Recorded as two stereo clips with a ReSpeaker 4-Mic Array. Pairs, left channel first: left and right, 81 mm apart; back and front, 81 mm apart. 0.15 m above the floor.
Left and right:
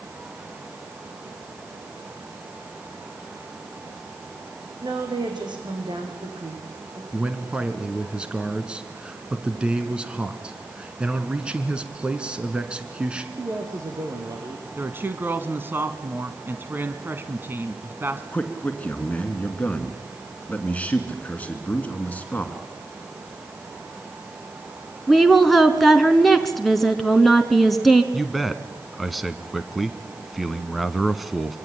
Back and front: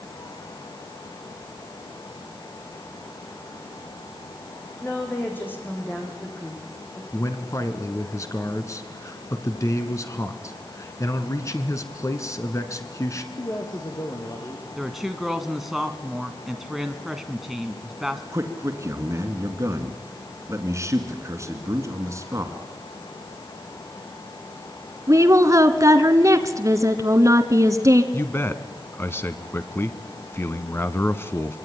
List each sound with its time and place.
4.8 s a woman speaking: 115° right, 6.5 m
7.1 s a man speaking: 160° right, 2 m
13.4 s a man speaking: 135° right, 4 m
14.8 s a woman speaking: 85° right, 1.6 m
18.3 s a man speaking: 25° left, 2 m
25.1 s a woman speaking: straight ahead, 1.3 m
28.1 s a man speaking: straight behind, 1.3 m